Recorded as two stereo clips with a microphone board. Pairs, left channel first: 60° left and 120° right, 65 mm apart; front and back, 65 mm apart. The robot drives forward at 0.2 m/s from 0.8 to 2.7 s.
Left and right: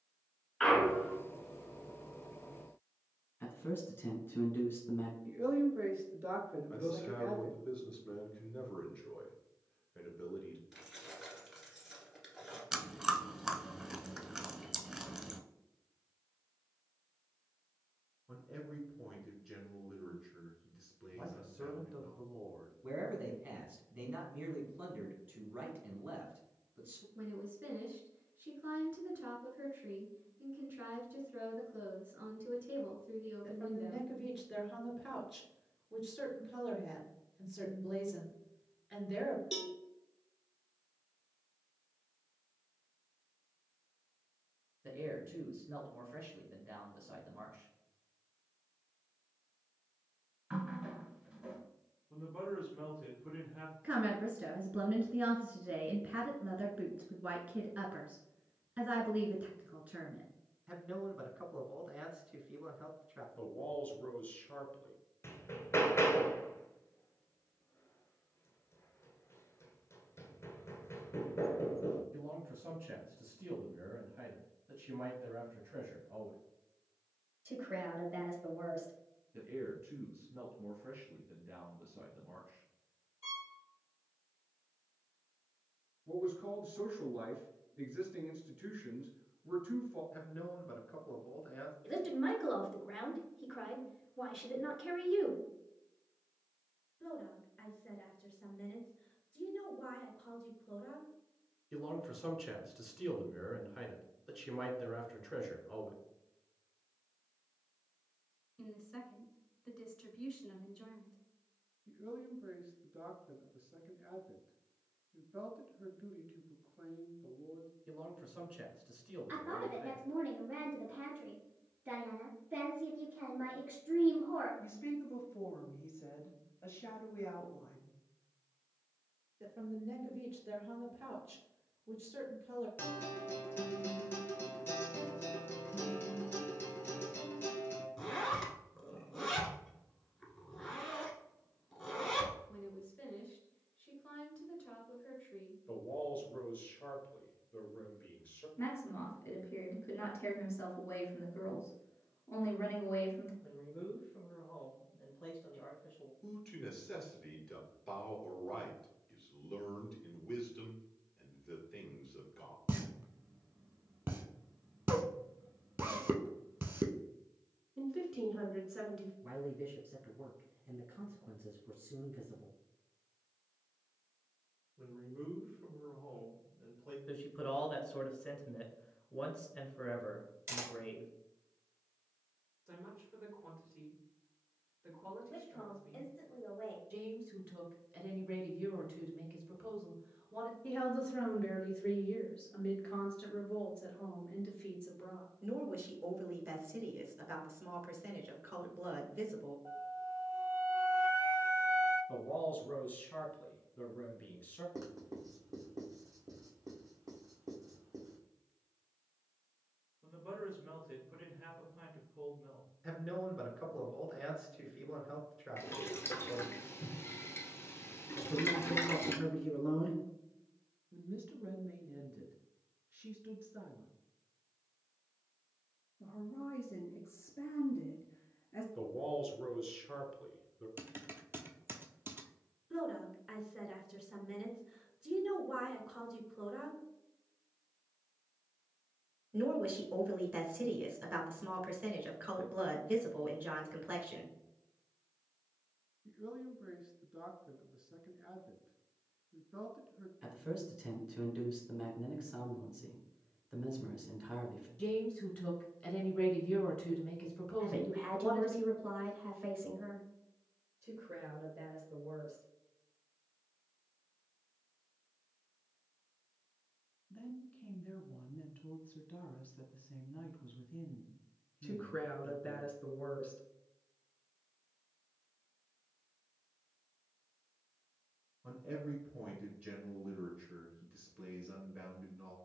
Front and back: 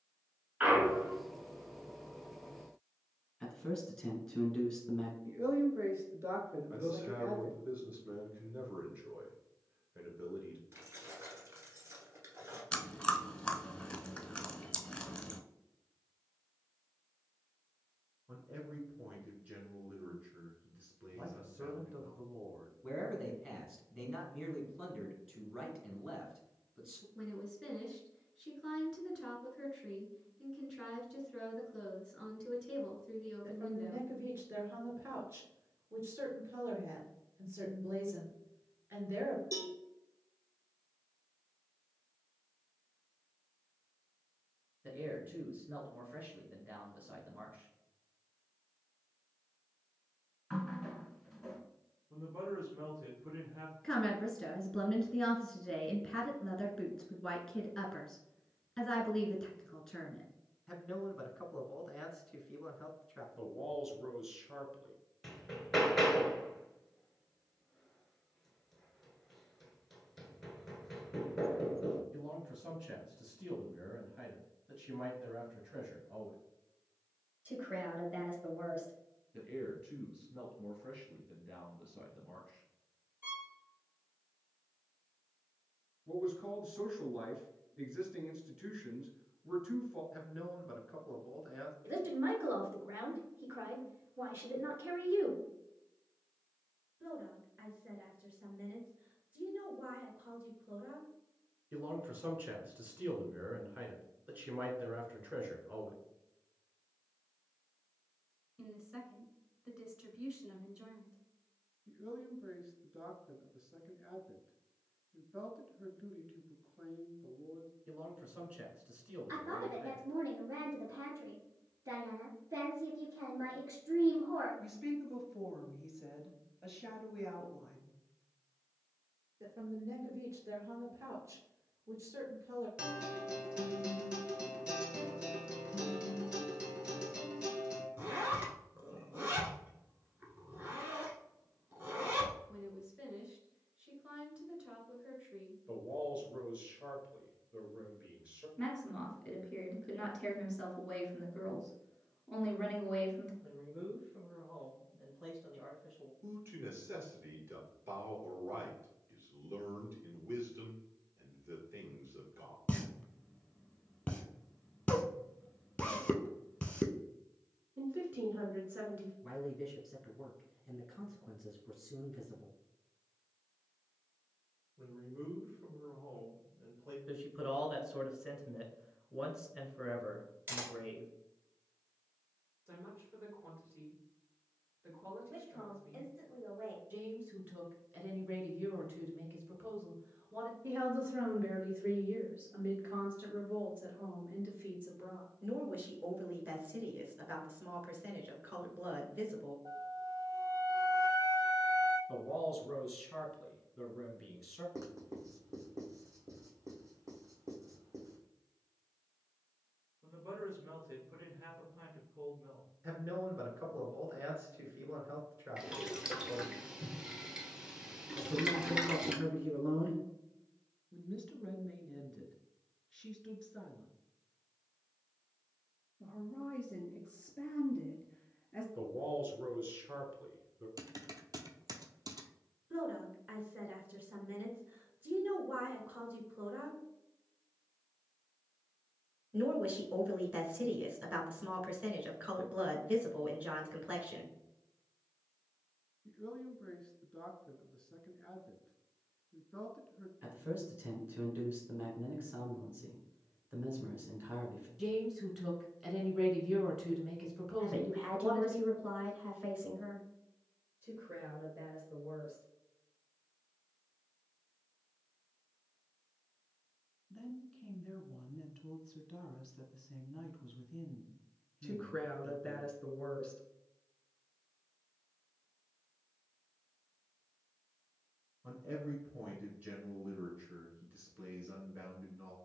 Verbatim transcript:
At the first attempt to induce the mag He early embraced the doctrine of I the thus second have what the advent. businessman can never enjoy, an ability to On every point of general literature he displays Like a servant unbounded of the knowledge. Lord. Wherever they passed, they not merely plundered to right and left, but sw- When it was finished, she climbed to the top of her tree and contrived to throw the clothes onto a table through the That open from the window. neck of each there hung a pouch, which certain color had, and certain blazon, and there the air, too, smelt more freshly than down beside the marsh. When the butter is melted, put in half. Comrade Bristow has blown into the office today in patent leather boots with white kid uppers, as I believe the technical term is. Have no one but a couple of old aunts too feeble in health to travel. The walls rose sharply. He longed for some chance to steal the mirror and hide it, that she might thereafter treasure it always. Too crowded, that is the worst. That air, too, smelt more freshly than down beside the marsh. What was called social life, existing institutions, were too far. Have no one but a couple of old aunts. He lifted Michael off the ground, he cried. Why should it not carry you? Clodagh, I said after some minutes. Do you know why I called you Clodagh? He longed for some chance to steal the mirror and hide it, that she might thereafter treasure it always. In the second, the distribution of enjoyment. He early embraced the doctrine of the second advent, and felt it her duty to proclaim the Lord. He longed for some chance to steal the I mirror thought of and it hide next it. morning and ran to the pantry. Diana, fancy if you can my extreme horror. You speak of a form, he said, a shadowy outline. That from the neck of each there hung a pouch, which certain color. When it was finished, she climbed to the top of her tree. The walls rose sharply, the room being circular. Maximoff, it appeared, could not tear himself away from the girls, only running away from th- been removed from her home and placed on the artificial who to necessity doth bow aright is learned in wisdom and the things of God. In fifteen seventy, wily Bishop set to work, and the consequences were soon visible. When removed from her home and placed. So she put all that sort of sentiment once and forever in the grave. So much for the quantity. The quality Whitcomb strikes me. Instantly away. James, who took at any rate a year or two to make his proposal, wanted. He held the throne barely three years, amid constant revolts at home and defeats abroad. Nor was she overly fastidious about the small percentage of colored blood visible. The walls rose sharply, the room being circular. When the butter is melted, put in half a pint of cold milk. Have no one but a couple of old aunts too feeble in health to travel. It would not be difficult for her to hear alone. When Mister Redmayne ended, she stood silent. The horizon expanded as the walls rose sharply. The Clodagh, I said after some minutes. Do you know why I called you Clodagh? Nor was she overly fastidious about the small percentage of colored blood visible in John's complexion. He early embraced the doctrine of the second advent, and felt it her. At the first attempt to induce the magnetic somnolency, the mesmerist entirely failed. James, who took at any rate a year or two to make his proposal. Have it you had yours, he replied, half facing her. Too crowded, that is the worst. Then came there one and told Sir Darras that the same night was within. Too crowded, that is the worst. On every point of general literature he displays unbounded knowledge.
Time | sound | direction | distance
0.6 | a clunk | 140° left | 1.1 m
3.4 | a man speaking | 75° left | 1.4 m
5.2 | a man speaking | 150° right | 1.4 m
6.7 | a man speaking | 130° left | 1.5 m
10.7 | keys jangling | 155° left | 1.4 m
12.7 | chewing | 50° right | 0.6 m
18.3 | a man speaking | 160° left | 1.2 m
21.1 | a man speaking | 160° right | 1.6 m
22.8 | a man speaking | 100° right | 1.9 m
27.1 | a woman speaking | 95° right | 2 m
33.4 | a woman speaking | 150° left | 1.7 m
39.5 | a cowbell | 155° left | 1.1 m
44.8 | a man speaking | 130° right | 1.9 m
50.5 | a running tap | 95° right | 1.1 m
52.1 | a man speaking | 165° left | 1.4 m
53.8 | a woman speaking | 80° right | 1.3 m
60.7 | a man speaking | 80° right | 1.1 m
63.4 | a man speaking | 105° left | 1.1 m
65.2 | hammering | 85° left | 0.8 m
72.1 | a man speaking | 110° right | 1.6 m
77.5 | a woman speaking | 125° right | 2 m
79.3 | a man speaking | 105° right | 1.8 m
83.2 | a violin | 125° right | 1.4 m
86.1 | a man speaking | 110° right | 1.4 m
90.1 | a man speaking | 100° left | 1.3 m
91.8 | a woman speaking | 155° left | 1.5 m
97.0 | a woman speaking | 130° left | 1.9 m
101.7 | a man speaking | 155° left | 1.2 m
108.6 | a woman speaking | 140° left | 1.3 m
111.9 | a man speaking | 105° right | 1.2 m
117.9 | a man speaking | 155° right | 1.4 m
119.3 | a woman speaking | 170° right | 2.0 m
124.6 | a woman speaking | 100° left | 1.6 m
129.4 | a woman speaking | 155° right | 1.8 m
132.8 | a guitar | 115° left | 1.3 m
138.0 | a zipper | 145° left | 1.2 m
142.5 | a woman speaking | 115° left | 1.6 m
145.7 | a man speaking | 120° left | 1.8 m
148.6 | a woman speaking | 90° left | 1.8 m
153.4 | a man speaking | 110° left | 1.4 m
156.2 | a man speaking | 140° left | 1.8 m
162.7 | a pop | 70° right | 0.7 m
167.8 | a woman speaking | 165° left | 1.2 m
169.2 | a man speaking | 95° right | 1.3 m
174.8 | a man speaking | 155° right | 2.0 m
177.1 | a man speaking | 125° left | 1.1 m
180.5 | a camera shutter | 135° right | 1.6 m
182.7 | a woman speaking | 145° right | 2 m
185.3 | a woman speaking | 120° left | 2 m
186.9 | a woman speaking | 145° right | 1.8 m
190.6 | a woman speaking | 130° left | 2 m
195.4 | a woman speaking | 135° right | 1.3 m
199.7 | a flute | 170° right | 0.8 m
202.1 | a man speaking | 90° left | 1.5 m
204.8 | writing | 145° right | 1.2 m
210.0 | a man speaking | 165° right | 2 m
212.8 | a man speaking | 165° left | 1.6 m
215.6 | boiling | 105° left | 0.7 m
218.1 | a man speaking | 150° left | 1.4 m
220.9 | a woman speaking | 85° right | 1.6 m
226.0 | a woman speaking | 70° left | 1.8 m
228.8 | a man speaking | 165° left | 1.2 m
230.8 | typing on a keyboard | 175° right | 0.6 m
232.7 | a woman speaking | 170° left | 1.3 m
239.3 | a woman speaking | 135° right | 1.2 m
246.1 | a man speaking | 70° right | 1.2 m
250.2 | a man speaking | 175° left | 1.6 m
254.8 | a woman speaking | 110° left | 1.3 m
257.6 | a woman speaking | 130° right | 1.3 m
260.8 | a woman speaking | 135° right | 1.9 m
267.1 | a woman speaking | 75° left | 1.1 m
271.6 | a woman speaking | 60° left | 1.3 m
278.4 | a man speaking | 155° right | 1.8 m